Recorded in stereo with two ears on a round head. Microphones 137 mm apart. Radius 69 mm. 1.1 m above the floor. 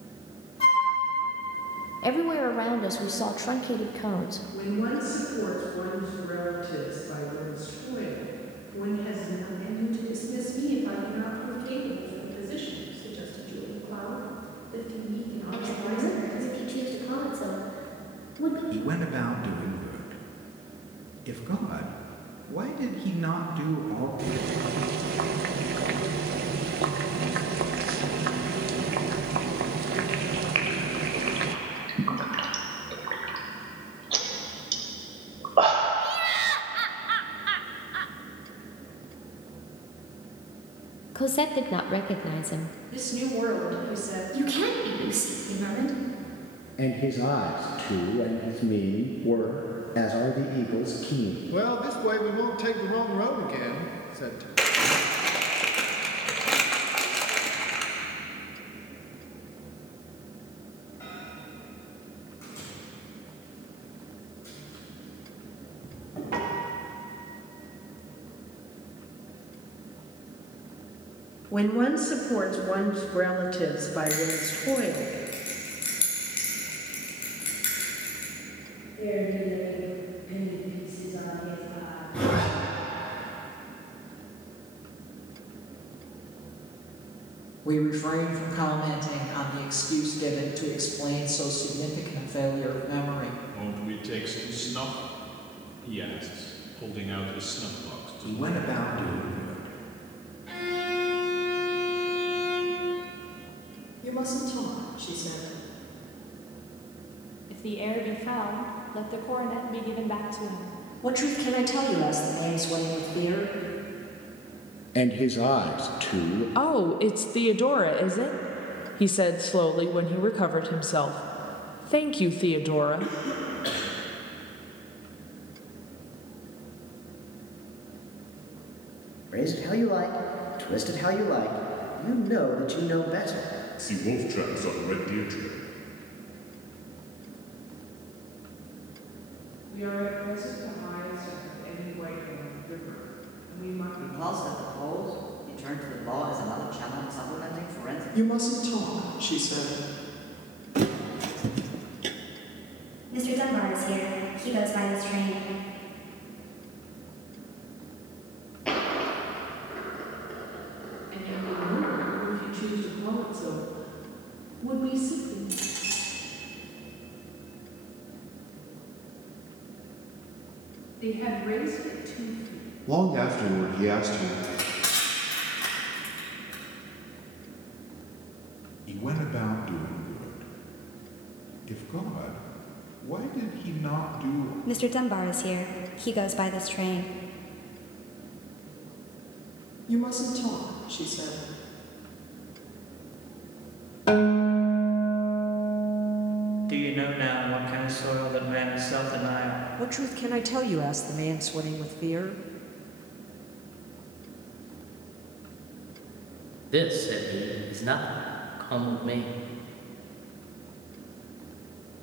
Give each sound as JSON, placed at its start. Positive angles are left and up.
{"t": 0.6, "sound": "a flute", "side_deg": 40, "distance_m": 3.5}
{"t": 2.0, "sound": "a woman speaking", "side_deg": 25, "distance_m": 0.8}
{"t": 4.5, "sound": "a woman speaking", "side_deg": 80, "distance_m": 2.5}
{"t": 9.6, "sound": "a woman speaking", "side_deg": -50, "distance_m": 5.0}
{"t": 15.5, "sound": "a woman speaking", "side_deg": 70, "distance_m": 3.5}
{"t": 18.7, "sound": "a man speaking", "side_deg": -80, "distance_m": 1.2}
{"t": 24.2, "sound": "boiling", "side_deg": -70, "distance_m": 0.7}
{"t": 30.6, "sound": "a gasp", "side_deg": -40, "distance_m": 1.4}
{"t": 36.0, "sound": "laughter", "side_deg": -75, "distance_m": 0.5}
{"t": 41.1, "sound": "a woman speaking", "side_deg": 35, "distance_m": 0.7}
{"t": 42.9, "sound": "a woman speaking", "side_deg": -45, "distance_m": 2.5}
{"t": 44.3, "sound": "a woman speaking", "side_deg": -80, "distance_m": 2.5}
{"t": 46.8, "sound": "a man speaking", "side_deg": 65, "distance_m": 0.8}
{"t": 51.5, "sound": "a man speaking", "side_deg": 65, "distance_m": 1.1}
{"t": 54.6, "sound": "crumpling", "side_deg": 0, "distance_m": 1.4}
{"t": 61.0, "sound": "a microwave", "side_deg": 20, "distance_m": 5.0}
{"t": 66.3, "sound": "a piano", "side_deg": -65, "distance_m": 1.9}
{"t": 71.5, "sound": "a woman speaking", "side_deg": 5, "distance_m": 1.4}
{"t": 74.1, "sound": "a bell", "side_deg": 35, "distance_m": 3.0}
{"t": 79.0, "sound": "a woman speaking", "side_deg": 55, "distance_m": 4.5}
{"t": 82.1, "sound": "a zipper", "side_deg": 10, "distance_m": 4.0}
{"t": 87.7, "sound": "a woman speaking", "side_deg": 25, "distance_m": 1.9}
{"t": 93.5, "sound": "a man speaking", "side_deg": 0, "distance_m": 3.5}
{"t": 98.2, "sound": "a man speaking", "side_deg": 35, "distance_m": 2.5}
{"t": 100.5, "sound": "a violin", "side_deg": 0, "distance_m": 3.0}
{"t": 104.0, "sound": "a woman speaking", "side_deg": 55, "distance_m": 4.5}
{"t": 107.5, "sound": "a woman speaking", "side_deg": 40, "distance_m": 1.5}
{"t": 111.0, "sound": "a woman speaking", "side_deg": 25, "distance_m": 2.5}
{"t": 115.0, "sound": "a man speaking", "side_deg": 40, "distance_m": 0.8}
{"t": 116.5, "sound": "a woman speaking", "side_deg": 35, "distance_m": 0.6}
{"t": 123.0, "sound": "a cough", "side_deg": 55, "distance_m": 3.0}
{"t": 129.3, "sound": "a man speaking", "side_deg": 65, "distance_m": 1.3}
{"t": 133.8, "sound": "a man speaking", "side_deg": 55, "distance_m": 1.9}
{"t": 139.7, "sound": "a woman speaking", "side_deg": 40, "distance_m": 2.5}
{"t": 144.0, "sound": "a man speaking", "side_deg": 0, "distance_m": 2.5}
{"t": 148.1, "sound": "a woman speaking", "side_deg": 55, "distance_m": 2.5}
{"t": 150.8, "sound": "a thud", "side_deg": -50, "distance_m": 0.7}
{"t": 153.1, "sound": "a woman speaking", "side_deg": -55, "distance_m": 5.5}
{"t": 158.7, "sound": "a dropped coin", "side_deg": 5, "distance_m": 2.5}
{"t": 161.1, "sound": "a woman speaking", "side_deg": -50, "distance_m": 2.5}
{"t": 165.5, "sound": "a clink", "side_deg": -20, "distance_m": 3.0}
{"t": 171.0, "sound": "a woman speaking", "side_deg": 85, "distance_m": 5.0}
{"t": 172.9, "sound": "a man speaking", "side_deg": -25, "distance_m": 1.3}
{"t": 174.4, "sound": "crushing", "side_deg": 25, "distance_m": 3.5}
{"t": 178.9, "sound": "a man speaking", "side_deg": 45, "distance_m": 1.4}
{"t": 184.7, "sound": "a woman speaking", "side_deg": 35, "distance_m": 0.6}
{"t": 189.9, "sound": "a woman speaking", "side_deg": 40, "distance_m": 2.5}
{"t": 194.1, "sound": "a guitar", "side_deg": 35, "distance_m": 1.9}
{"t": 196.7, "sound": "a man speaking", "side_deg": -70, "distance_m": 1.9}
{"t": 199.8, "sound": "a woman speaking", "side_deg": -20, "distance_m": 0.7}
{"t": 206.7, "sound": "a man speaking", "side_deg": -70, "distance_m": 1.5}